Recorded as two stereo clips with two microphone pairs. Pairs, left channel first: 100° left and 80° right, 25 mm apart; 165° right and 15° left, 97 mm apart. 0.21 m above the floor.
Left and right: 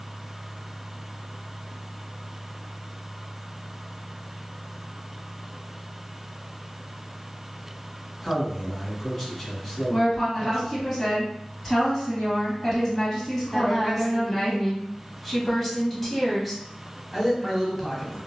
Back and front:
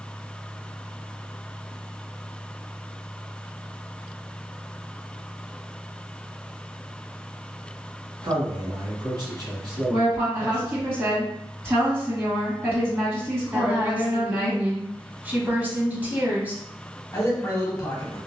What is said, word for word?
Whereupon the housekeeper said, "Tell his Signor, at His Majesty's court, whether in the night..." She burst into tears. I licked my little pocketbook.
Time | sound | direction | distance
8.2 | a man speaking | 30° left | 1.5 m
9.9 | a woman speaking | 45° left | 1.8 m
13.5 | a woman speaking | 45° left | 1.0 m
17.1 | a man speaking | 165° right | 1.1 m